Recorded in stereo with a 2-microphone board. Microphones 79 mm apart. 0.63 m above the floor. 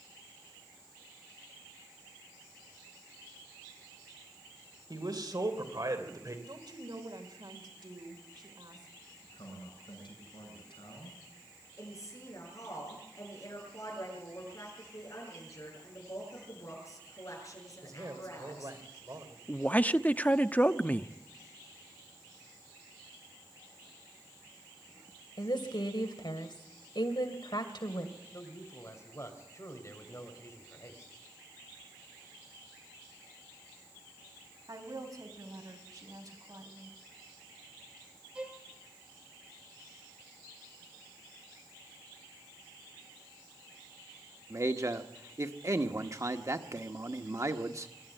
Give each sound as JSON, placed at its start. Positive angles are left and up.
{"t": 4.9, "sound": "a man speaking", "side_deg": -65, "distance_m": 3.5}
{"t": 6.5, "sound": "a woman speaking", "side_deg": -70, "distance_m": 3.0}
{"t": 9.2, "sound": "a man speaking", "side_deg": 85, "distance_m": 6.5}
{"t": 11.8, "sound": "a woman speaking", "side_deg": 45, "distance_m": 8.5}
{"t": 17.8, "sound": "a man speaking", "side_deg": -50, "distance_m": 3.0}
{"t": 19.5, "sound": "a man speaking", "side_deg": 20, "distance_m": 0.7}
{"t": 25.4, "sound": "a woman speaking", "side_deg": 70, "distance_m": 2.0}
{"t": 28.3, "sound": "a man speaking", "side_deg": 40, "distance_m": 3.5}
{"t": 34.7, "sound": "a woman speaking", "side_deg": -50, "distance_m": 3.5}
{"t": 38.4, "sound": "a violin", "side_deg": -15, "distance_m": 2.0}
{"t": 44.5, "sound": "a man speaking", "side_deg": -40, "distance_m": 1.2}